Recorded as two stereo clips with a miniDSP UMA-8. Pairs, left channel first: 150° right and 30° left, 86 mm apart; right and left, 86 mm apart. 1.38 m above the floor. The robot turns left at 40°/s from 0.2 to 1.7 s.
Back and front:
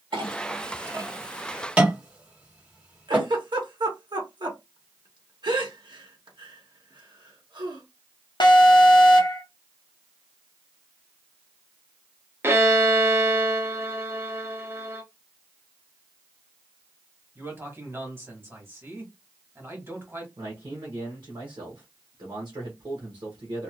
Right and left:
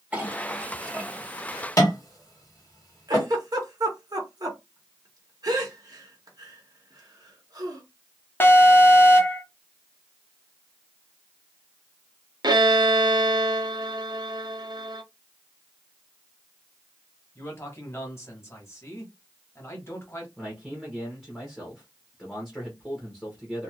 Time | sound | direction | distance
0.1 | a clink | 15° left | 1.5 m
3.1 | a giggle | 50° left | 1.0 m
8.4 | an alarm | 150° right | 0.7 m
12.4 | a violin | 85° left | 0.6 m
17.4 | a man speaking | 30° right | 1.8 m
20.4 | a man speaking | 5° right | 1.1 m